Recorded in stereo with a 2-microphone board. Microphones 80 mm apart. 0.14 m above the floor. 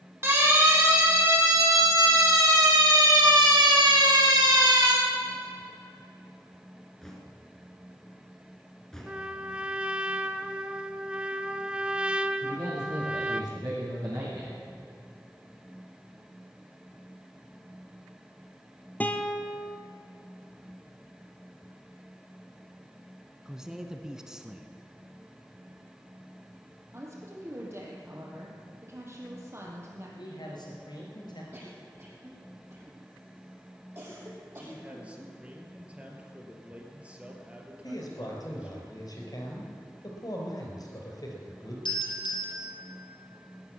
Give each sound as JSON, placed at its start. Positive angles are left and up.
{"t": 0.2, "sound": "a siren", "side_deg": -30, "distance_m": 6.0}
{"t": 7.0, "sound": "knocking", "side_deg": 5, "distance_m": 2.0}
{"t": 9.1, "sound": "a trumpet", "side_deg": -15, "distance_m": 0.7}
{"t": 12.4, "sound": "a man speaking", "side_deg": -55, "distance_m": 5.0}
{"t": 19.0, "sound": "a guitar", "side_deg": 20, "distance_m": 1.1}
{"t": 23.4, "sound": "a man speaking", "side_deg": -5, "distance_m": 1.1}
{"t": 26.9, "sound": "a woman speaking", "side_deg": -30, "distance_m": 4.0}
{"t": 30.2, "sound": "a man speaking", "side_deg": 60, "distance_m": 3.5}
{"t": 31.5, "sound": "a cough", "side_deg": -35, "distance_m": 6.5}
{"t": 34.6, "sound": "a man speaking", "side_deg": -15, "distance_m": 2.5}
{"t": 37.8, "sound": "a man speaking", "side_deg": 50, "distance_m": 3.5}
{"t": 41.9, "sound": "a doorbell", "side_deg": 70, "distance_m": 4.5}